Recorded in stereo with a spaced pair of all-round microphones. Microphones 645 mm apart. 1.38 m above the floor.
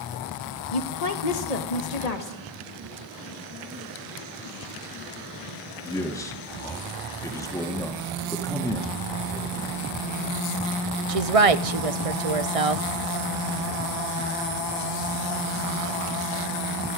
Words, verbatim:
You've quite mistook Mister Darcy. Yes. It is going on. But come in. She's right, she whispered to herself.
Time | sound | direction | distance
0.7 | a woman speaking | 65° left (ahead or behind) | 1.2 m
5.8 | a man speaking | 5° left (ahead or behind) | 2 m
11.1 | a woman speaking | 60° right (ahead or behind) | 0.9 m